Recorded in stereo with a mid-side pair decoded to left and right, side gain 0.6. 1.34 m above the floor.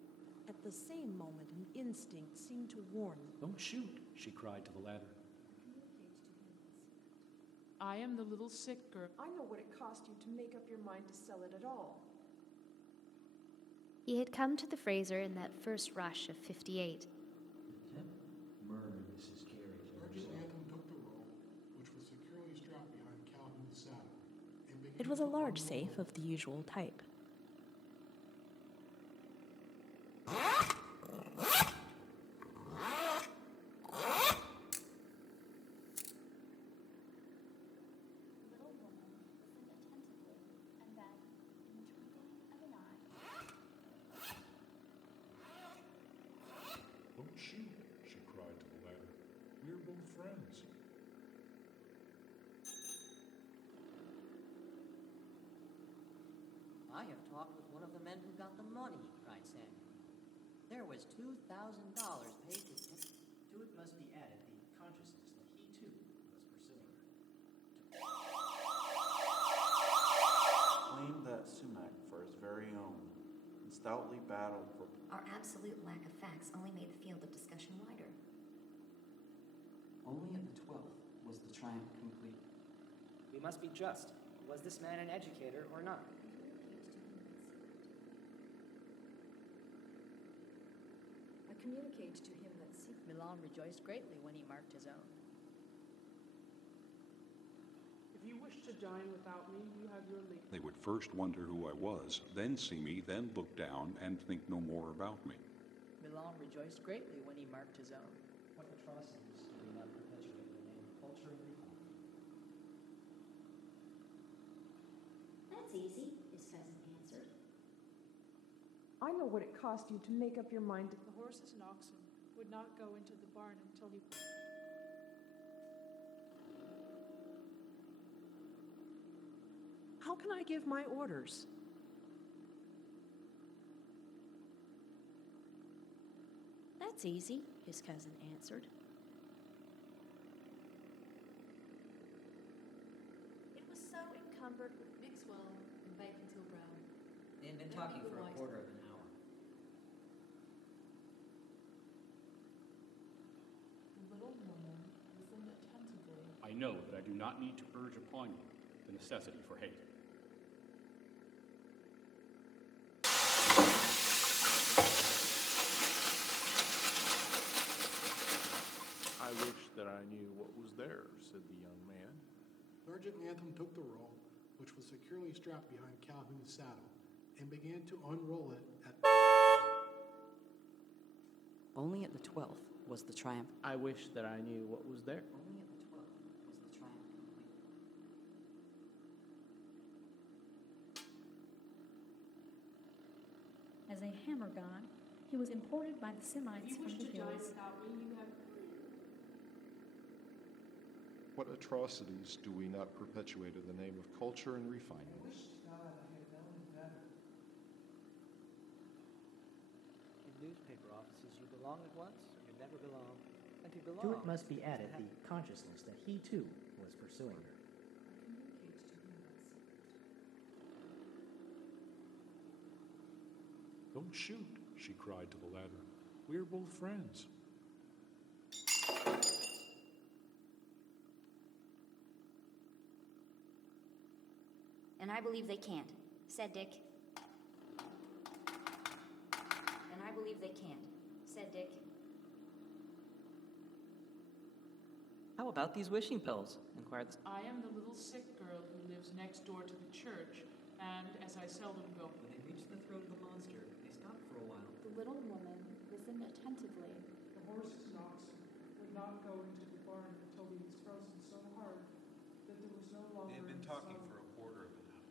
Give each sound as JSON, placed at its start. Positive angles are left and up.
{"t": 0.5, "sound": "a woman speaking", "azimuth_deg": 10, "distance_m": 0.8}
{"t": 3.4, "sound": "a man speaking", "azimuth_deg": -25, "distance_m": 1.3}
{"t": 5.5, "sound": "a woman speaking", "azimuth_deg": -40, "distance_m": 5.5}
{"t": 7.8, "sound": "a woman speaking", "azimuth_deg": 45, "distance_m": 1.0}
{"t": 9.2, "sound": "a woman speaking", "azimuth_deg": -35, "distance_m": 2.5}
{"t": 14.1, "sound": "a woman speaking", "azimuth_deg": 5, "distance_m": 0.5}
{"t": 17.7, "sound": "a man speaking", "azimuth_deg": -30, "distance_m": 7.0}
{"t": 19.9, "sound": "a man speaking", "azimuth_deg": 30, "distance_m": 5.5}
{"t": 25.0, "sound": "a woman speaking", "azimuth_deg": 10, "distance_m": 0.6}
{"t": 30.3, "sound": "a zipper", "azimuth_deg": 30, "distance_m": 0.8}
{"t": 34.7, "sound": "a camera shutter", "azimuth_deg": 15, "distance_m": 0.8}
{"t": 38.4, "sound": "a woman speaking", "azimuth_deg": 55, "distance_m": 3.5}
{"t": 43.1, "sound": "a zipper", "azimuth_deg": -10, "distance_m": 2.0}
{"t": 47.2, "sound": "a man speaking", "azimuth_deg": 25, "distance_m": 2.5}
{"t": 52.6, "sound": "a bicycle bell", "azimuth_deg": 40, "distance_m": 9.5}
{"t": 56.9, "sound": "a man speaking", "azimuth_deg": 10, "distance_m": 2.0}
{"t": 62.0, "sound": "scissors", "azimuth_deg": -5, "distance_m": 4.5}
{"t": 63.5, "sound": "a man speaking", "azimuth_deg": -15, "distance_m": 8.0}
{"t": 67.9, "sound": "a siren", "azimuth_deg": -45, "distance_m": 7.0}
{"t": 70.8, "sound": "a man speaking", "azimuth_deg": -25, "distance_m": 2.5}
{"t": 75.1, "sound": "a woman speaking", "azimuth_deg": -5, "distance_m": 4.0}
{"t": 80.0, "sound": "a man speaking", "azimuth_deg": 30, "distance_m": 7.0}
{"t": 83.3, "sound": "a man speaking", "azimuth_deg": -65, "distance_m": 1.3}
{"t": 86.2, "sound": "a woman speaking", "azimuth_deg": 65, "distance_m": 5.0}
{"t": 91.5, "sound": "a woman speaking", "azimuth_deg": 5, "distance_m": 2.5}
{"t": 93.0, "sound": "a man speaking", "azimuth_deg": 30, "distance_m": 1.1}
{"t": 98.1, "sound": "a woman speaking", "azimuth_deg": -25, "distance_m": 1.7}
{"t": 100.5, "sound": "a man speaking", "azimuth_deg": -5, "distance_m": 0.9}
{"t": 106.0, "sound": "a man speaking", "azimuth_deg": -20, "distance_m": 1.5}
{"t": 108.6, "sound": "a man speaking", "azimuth_deg": 0, "distance_m": 3.5}
{"t": 115.5, "sound": "a woman speaking", "azimuth_deg": 60, "distance_m": 2.5}
{"t": 119.0, "sound": "a woman speaking", "azimuth_deg": 70, "distance_m": 0.7}
{"t": 121.1, "sound": "a woman speaking", "azimuth_deg": -35, "distance_m": 1.7}
{"t": 124.1, "sound": "a clink", "azimuth_deg": 30, "distance_m": 3.0}
{"t": 130.0, "sound": "a woman speaking", "azimuth_deg": 20, "distance_m": 0.7}
{"t": 136.8, "sound": "a woman speaking", "azimuth_deg": 50, "distance_m": 0.7}
{"t": 143.6, "sound": "a woman speaking", "azimuth_deg": 40, "distance_m": 2.5}
{"t": 145.0, "sound": "a woman speaking", "azimuth_deg": 70, "distance_m": 3.5}
{"t": 147.4, "sound": "a man speaking", "azimuth_deg": 25, "distance_m": 6.0}
{"t": 153.9, "sound": "a woman speaking", "azimuth_deg": 30, "distance_m": 4.5}
{"t": 156.4, "sound": "a man speaking", "azimuth_deg": -50, "distance_m": 1.6}
{"t": 163.0, "sound": "frying", "azimuth_deg": 0, "distance_m": 1.5}
{"t": 169.2, "sound": "a man speaking", "azimuth_deg": 30, "distance_m": 0.8}
{"t": 172.9, "sound": "a man speaking", "azimuth_deg": 20, "distance_m": 2.5}
{"t": 179.0, "sound": "a car horn", "azimuth_deg": -25, "distance_m": 2.5}
{"t": 181.8, "sound": "a man speaking", "azimuth_deg": -10, "distance_m": 0.6}
{"t": 183.6, "sound": "a man speaking", "azimuth_deg": 5, "distance_m": 0.6}
{"t": 185.3, "sound": "a man speaking", "azimuth_deg": -5, "distance_m": 6.0}
{"t": 191.0, "sound": "a snare drum", "azimuth_deg": 15, "distance_m": 1.3}
{"t": 193.9, "sound": "a woman speaking", "azimuth_deg": 20, "distance_m": 1.6}
{"t": 196.6, "sound": "a woman speaking", "azimuth_deg": 50, "distance_m": 8.5}
{"t": 198.4, "sound": "a child speaking", "azimuth_deg": -65, "distance_m": 4.0}
{"t": 201.4, "sound": "a man speaking", "azimuth_deg": -40, "distance_m": 1.0}
{"t": 205.1, "sound": "a woman speaking", "azimuth_deg": 60, "distance_m": 3.5}
{"t": 210.2, "sound": "a man speaking", "azimuth_deg": -25, "distance_m": 1.2}
{"t": 214.0, "sound": "a man speaking", "azimuth_deg": -65, "distance_m": 0.6}
{"t": 218.1, "sound": "a woman speaking", "azimuth_deg": 50, "distance_m": 4.0}
{"t": 223.9, "sound": "a man speaking", "azimuth_deg": 0, "distance_m": 1.3}
{"t": 228.5, "sound": "breaking glass", "azimuth_deg": -10, "distance_m": 5.0}
{"t": 235.0, "sound": "a woman speaking", "azimuth_deg": -35, "distance_m": 1.3}
{"t": 237.2, "sound": "typing on a keyboard", "azimuth_deg": 65, "distance_m": 1.6}
{"t": 239.9, "sound": "a woman speaking", "azimuth_deg": 25, "distance_m": 3.5}
{"t": 245.4, "sound": "a man speaking", "azimuth_deg": -20, "distance_m": 1.2}
{"t": 247.2, "sound": "a woman speaking", "azimuth_deg": -15, "distance_m": 5.0}
{"t": 252.2, "sound": "a man speaking", "azimuth_deg": -10, "distance_m": 6.0}
{"t": 254.8, "sound": "a woman speaking", "azimuth_deg": -35, "distance_m": 2.5}
{"t": 257.4, "sound": "a woman speaking", "azimuth_deg": 50, "distance_m": 2.5}
{"t": 263.3, "sound": "a man speaking", "azimuth_deg": -5, "distance_m": 3.5}